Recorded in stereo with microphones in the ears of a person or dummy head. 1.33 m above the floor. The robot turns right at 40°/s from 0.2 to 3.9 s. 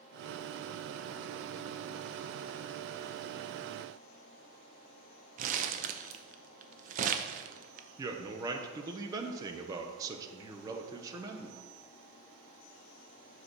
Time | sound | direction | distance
5.4 | crumpling | 40° right (ahead or behind) | 0.6 m
8.0 | a man speaking | 20° right (ahead or behind) | 1.0 m